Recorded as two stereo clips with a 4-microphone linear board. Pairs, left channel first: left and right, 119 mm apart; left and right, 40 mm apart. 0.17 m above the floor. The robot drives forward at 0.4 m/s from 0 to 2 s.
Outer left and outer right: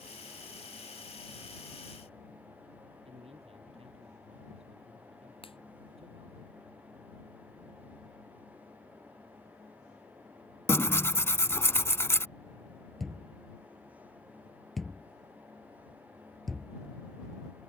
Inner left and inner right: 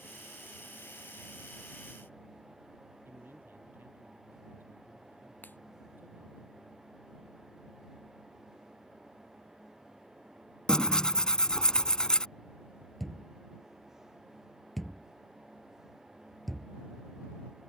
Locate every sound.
3.0 s a man speaking: 55° right (ahead or behind)
5.4 s a finger snap: 50° left (ahead or behind)
10.7 s tearing paper: 20° left (ahead or behind)
13.0 s a thud: centre (ahead or behind)